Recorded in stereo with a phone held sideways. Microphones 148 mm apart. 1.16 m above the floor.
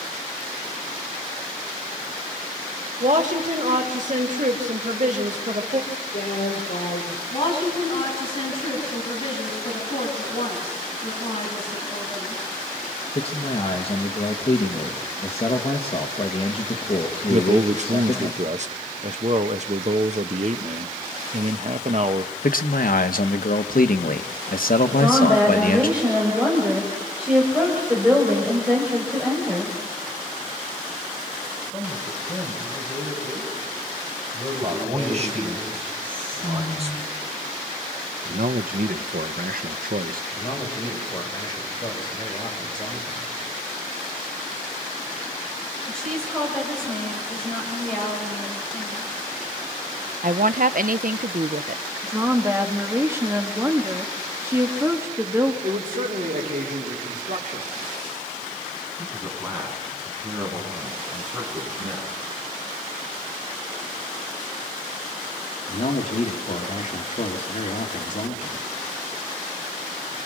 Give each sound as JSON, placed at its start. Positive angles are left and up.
{"t": 3.0, "sound": "a woman speaking", "side_deg": -55, "distance_m": 2.0}
{"t": 5.9, "sound": "a woman speaking", "side_deg": 80, "distance_m": 5.5}
{"t": 7.3, "sound": "a woman speaking", "side_deg": 40, "distance_m": 9.5}
{"t": 13.2, "sound": "a man speaking", "side_deg": 40, "distance_m": 2.0}
{"t": 17.3, "sound": "a man speaking", "side_deg": -50, "distance_m": 0.8}
{"t": 22.4, "sound": "a man speaking", "side_deg": 75, "distance_m": 1.1}
{"t": 24.9, "sound": "a woman speaking", "side_deg": -10, "distance_m": 5.5}
{"t": 31.7, "sound": "a man speaking", "side_deg": 15, "distance_m": 5.0}
{"t": 34.6, "sound": "a man speaking", "side_deg": -45, "distance_m": 7.0}
{"t": 36.0, "sound": "whispering", "side_deg": 30, "distance_m": 4.5}
{"t": 38.2, "sound": "a man speaking", "side_deg": -75, "distance_m": 0.7}
{"t": 40.3, "sound": "a man speaking", "side_deg": 30, "distance_m": 5.0}
{"t": 45.9, "sound": "a woman speaking", "side_deg": 5, "distance_m": 6.5}
{"t": 50.2, "sound": "a woman speaking", "side_deg": -70, "distance_m": 0.5}
{"t": 52.0, "sound": "a woman speaking", "side_deg": -20, "distance_m": 1.4}
{"t": 55.6, "sound": "a man speaking", "side_deg": -55, "distance_m": 4.0}
{"t": 59.0, "sound": "a man speaking", "side_deg": -10, "distance_m": 9.0}
{"t": 65.7, "sound": "a man speaking", "side_deg": 55, "distance_m": 2.0}